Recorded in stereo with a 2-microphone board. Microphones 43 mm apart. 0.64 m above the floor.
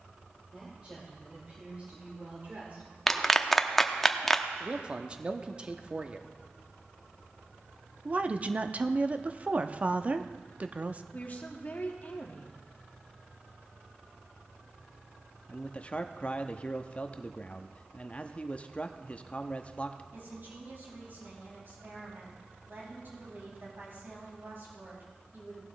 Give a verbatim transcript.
That gentleman appears to be well dressed. A real plunge no one can take for you. Why did you not tell me of it before, father? The girls. We are so very airy. And with a sharp cry, the hero fell to the ground, and as he was struck, his comrades flocked. His ingenious reasoning and experiment led him to believe that by sailing westward, he would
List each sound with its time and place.
0.5 s a woman speaking: 25° right (ahead or behind), 3 m; by 2.9 s 45° right (ahead or behind), 2 m
3.1 s a clap: 10° left (ahead or behind), 0.6 m
4.6 s a man speaking: 25° right (ahead or behind), 0.8 m
8.1 s a woman speaking: 35° right (ahead or behind), 0.6 m
11.1 s a woman speaking: 40° left (ahead or behind), 1.3 m
15.5 s a man speaking: 30° left (ahead or behind), 0.6 m
20.1 s a woman speaking: 50° right (ahead or behind), 4.5 m